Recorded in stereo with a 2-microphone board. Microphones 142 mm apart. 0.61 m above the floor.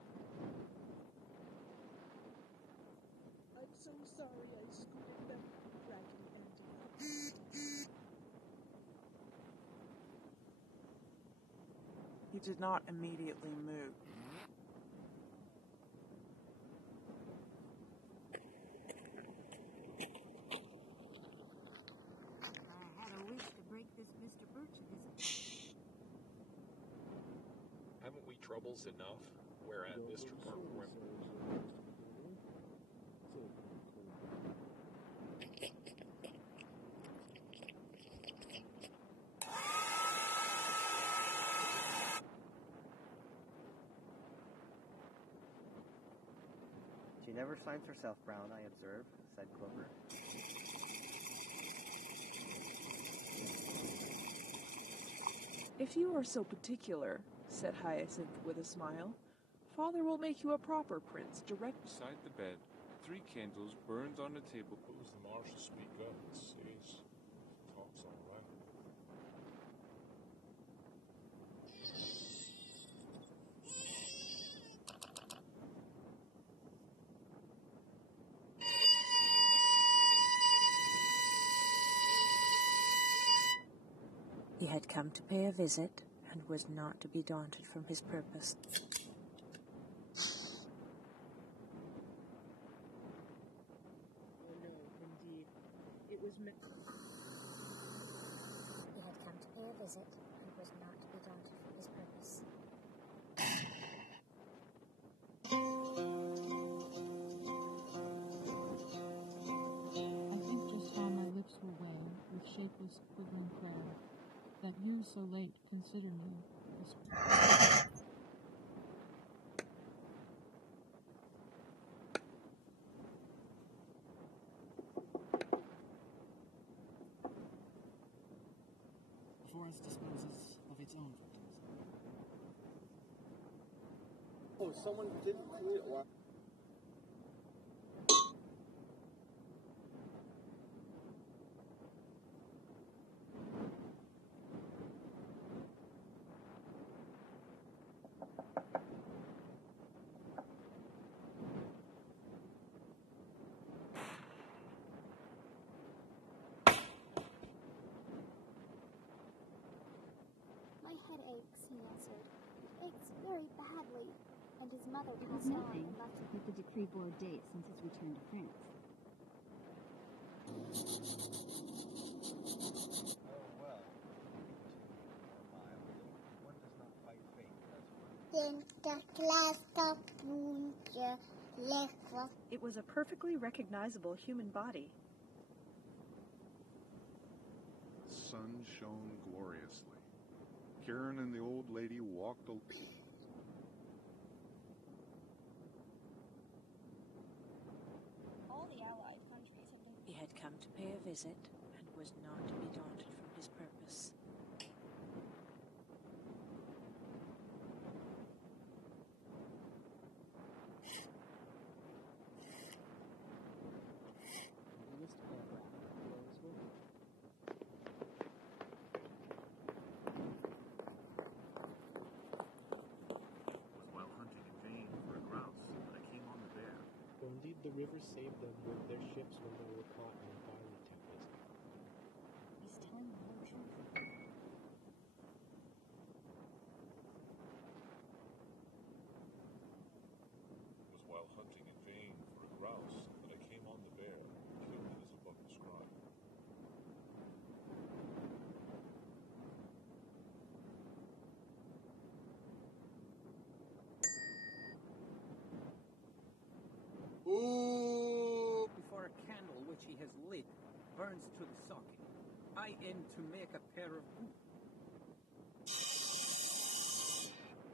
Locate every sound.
3.5 s a woman speaking: 30° left (ahead or behind)
7.0 s a phone buzzing: 20° left (ahead or behind)
12.3 s a woman speaking: 20° left (ahead or behind)
14.0 s a zipper: 5° right (ahead or behind)
18.3 s footsteps: 65° right (ahead or behind); by 23.6 s 15° right (ahead or behind)
22.7 s a woman speaking: 15° left (ahead or behind)
25.2 s breaking glass: 5° left (ahead or behind)
28.0 s a man speaking: 5° left (ahead or behind)
29.9 s a man speaking: 60° left (ahead or behind)
35.4 s chewing: 80° right
39.4 s a hair dryer: 15° left (ahead or behind)
47.2 s a man speaking: 15° right (ahead or behind)
50.1 s boiling: 85° right
55.8 s a woman speaking: 5° right (ahead or behind)
61.8 s a man speaking: 5° right (ahead or behind)
64.9 s a man speaking: 65° right (ahead or behind)
71.7 s a baby crying: 65° left (ahead or behind)
74.9 s a camera shutter: centre (ahead or behind)
78.6 s a violin: 60° right (ahead or behind)
84.6 s a woman speaking: 20° right (ahead or behind)
88.6 s a crack: 70° right (ahead or behind)
90.2 s breaking glass: 25° left (ahead or behind)
94.4 s a woman speaking: 80° left
96.6 s a hair dryer: 30° right (ahead or behind)
99.0 s a woman speaking: 25° right (ahead or behind)
103.4 s an explosion: 80° right
105.4 s a guitar: 45° right (ahead or behind)
110.3 s a woman speaking: 40° right (ahead or behind)
117.0 s breathing: 50° right (ahead or behind)
119.6 s chopping: centre (ahead or behind)
124.8 s knocking: 55° left (ahead or behind)
129.4 s a man speaking: 55° left (ahead or behind)
134.6 s a microwave: 30° right (ahead or behind)
138.1 s a cowbell: 45° right (ahead or behind)
148.0 s knocking: 20° right (ahead or behind)
153.9 s an explosion: 5° left (ahead or behind)
156.7 s a door slam: 50° right (ahead or behind)
160.8 s a woman speaking: 25° left (ahead or behind)
165.2 s a woman speaking: 55° left (ahead or behind)
170.5 s writing: 45° left (ahead or behind)
173.2 s a man speaking: 5° right (ahead or behind)
178.3 s singing: 25° right (ahead or behind)
182.5 s a woman speaking: 15° right (ahead or behind)
188.0 s a man speaking: 10° right (ahead or behind)
192.7 s whispering: 25° left (ahead or behind)
198.5 s a woman speaking: 45° right (ahead or behind)
200.1 s a woman speaking: centre (ahead or behind)
204.6 s a snare drum: 5° left (ahead or behind)
210.8 s keys jangling: 70° left (ahead or behind)
214.7 s a woman speaking: 30° left (ahead or behind)
217.5 s running footsteps: 5° right (ahead or behind); by 223.7 s 45° right (ahead or behind)
223.8 s a man speaking: 15° left (ahead or behind)
227.2 s a man speaking: 65° left (ahead or behind)
232.6 s a woman speaking: 50° left (ahead or behind)
233.9 s a piano: 70° right (ahead or behind)
240.9 s a man speaking: 60° right (ahead or behind)
254.0 s a bell: 80° left
257.2 s a shout: 40° right (ahead or behind)
258.8 s a man speaking: 15° left (ahead or behind)
265.7 s sawing: 60° right (ahead or behind)